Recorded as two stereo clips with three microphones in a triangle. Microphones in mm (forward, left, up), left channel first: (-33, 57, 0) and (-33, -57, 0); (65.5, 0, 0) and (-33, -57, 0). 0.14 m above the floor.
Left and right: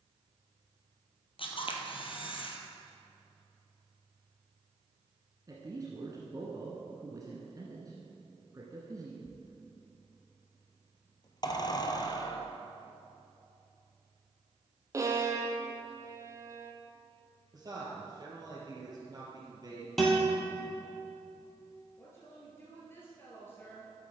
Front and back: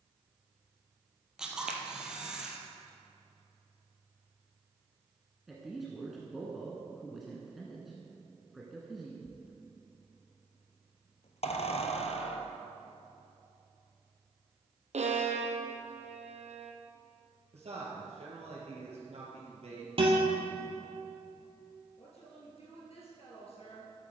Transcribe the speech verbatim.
At these words, Bobo, who was in attendance, pricked up his ear. Besides, general ideas cannot be conveyed. What shall we do with this fellow, sir?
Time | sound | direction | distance
1.4 | a camera shutter | 125° left | 1.5 m
5.5 | a man speaking | 65° right | 1.5 m
9.2 | a squeak | 40° left | 1.1 m
14.9 | a violin | 150° right | 1.1 m
17.5 | a man speaking | 140° right | 3.5 m
20.0 | a guitar | straight behind | 2.5 m
22.0 | a woman speaking | 25° left | 2.5 m